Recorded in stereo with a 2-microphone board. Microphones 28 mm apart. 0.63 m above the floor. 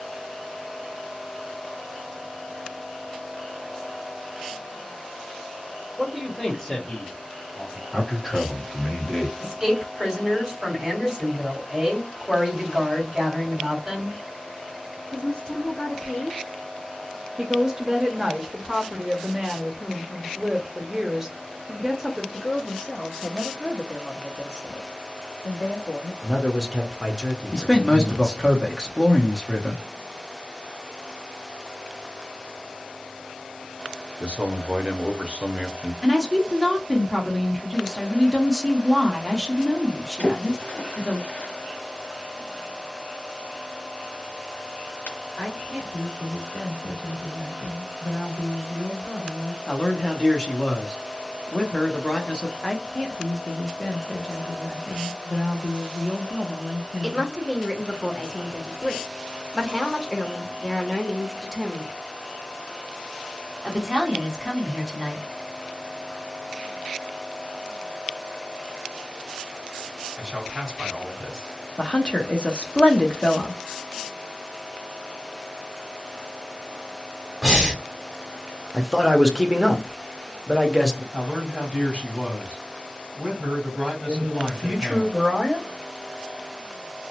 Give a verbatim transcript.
"What do you think?" said he. After traveling for many days, Escaped prisoners from Andersonville, eh? Queried the guard, gathering about them. Has Miss Temple got a cage? He goes to bed at night, the property of the man with whom he has lived for years, and gets up if the girl herself had never heard that their mother had been killed. And therefore his mother was kept by Jerky. He spent most of October exploring this river. Guess I'll invite him over some afternoon. And as we've not been properly introduced, I really don't see why I should know you, she added, with a... I can't do for his death, but I'll be a real brother. I learned how dear she was. With her, the brightness of... I can't do for his death, but I'll be a real brother like him. It must have been written before eighteen thirty-three, but how much earlier, there are no means determined. A battalion is coming here tonight. I shall pass by all of this. The hunter is a splendid fellow. I thought I was keeping up, but I guess... I learned how dear she was. With her, the brightness of life. Future Mariah?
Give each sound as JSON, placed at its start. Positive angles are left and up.
{"t": 6.0, "sound": "a man speaking", "side_deg": -25, "distance_m": 0.9}
{"t": 7.9, "sound": "a man speaking", "side_deg": 10, "distance_m": 0.9}
{"t": 9.4, "sound": "a woman speaking", "side_deg": -15, "distance_m": 1.6}
{"t": 15.1, "sound": "a woman speaking", "side_deg": 30, "distance_m": 1.0}
{"t": 17.4, "sound": "a woman speaking", "side_deg": -20, "distance_m": 0.6}
{"t": 22.3, "sound": "a woman speaking", "side_deg": 35, "distance_m": 0.9}
{"t": 26.2, "sound": "a man speaking", "side_deg": -15, "distance_m": 0.5}
{"t": 27.5, "sound": "a man speaking", "side_deg": 15, "distance_m": 0.6}
{"t": 34.2, "sound": "a man speaking", "side_deg": -40, "distance_m": 0.6}
{"t": 36.0, "sound": "a woman speaking", "side_deg": 0, "distance_m": 0.9}
{"t": 40.2, "sound": "a splash", "side_deg": 75, "distance_m": 0.9}
{"t": 45.4, "sound": "a woman speaking", "side_deg": 50, "distance_m": 1.7}
{"t": 49.7, "sound": "a man speaking", "side_deg": 35, "distance_m": 0.7}
{"t": 52.6, "sound": "a woman speaking", "side_deg": 25, "distance_m": 0.7}
{"t": 57.0, "sound": "a woman speaking", "side_deg": 15, "distance_m": 0.8}
{"t": 63.6, "sound": "a woman speaking", "side_deg": -5, "distance_m": 1.0}
{"t": 70.2, "sound": "a man speaking", "side_deg": -20, "distance_m": 1.7}
{"t": 71.8, "sound": "a woman speaking", "side_deg": 45, "distance_m": 0.7}
{"t": 77.4, "sound": "breathing", "side_deg": -10, "distance_m": 1.5}
{"t": 78.7, "sound": "a man speaking", "side_deg": -15, "distance_m": 0.5}
{"t": 81.1, "sound": "a man speaking", "side_deg": -40, "distance_m": 1.7}
{"t": 84.0, "sound": "a man speaking", "side_deg": -30, "distance_m": 0.9}